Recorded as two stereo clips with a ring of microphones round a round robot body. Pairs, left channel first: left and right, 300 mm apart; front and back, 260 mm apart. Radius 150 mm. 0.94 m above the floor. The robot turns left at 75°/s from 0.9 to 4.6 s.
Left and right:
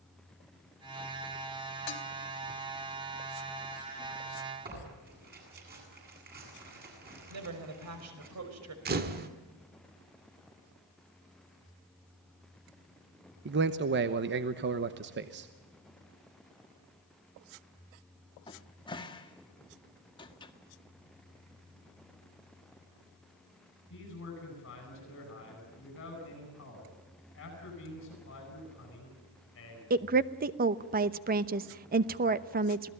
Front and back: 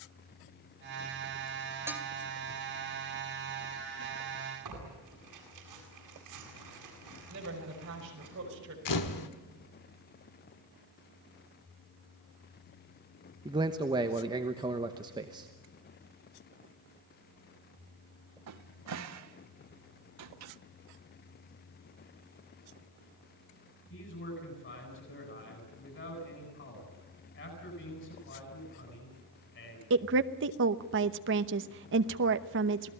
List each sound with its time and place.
1.9 s dishes clattering: 100° left, 2.5 m; by 2.1 s 85° left, 2.5 m
4.7 s tearing paper: 150° right, 8.5 m
7.3 s a woman speaking: 130° right, 5 m
8.8 s a camera shutter: 30° right, 1.7 m
13.4 s a man speaking: 115° right, 1.0 m
18.5 s a cupboard door: 165° left, 1.5 m
23.9 s a man speaking: 40° left, 9.5 m
29.9 s a woman speaking: 145° right, 0.9 m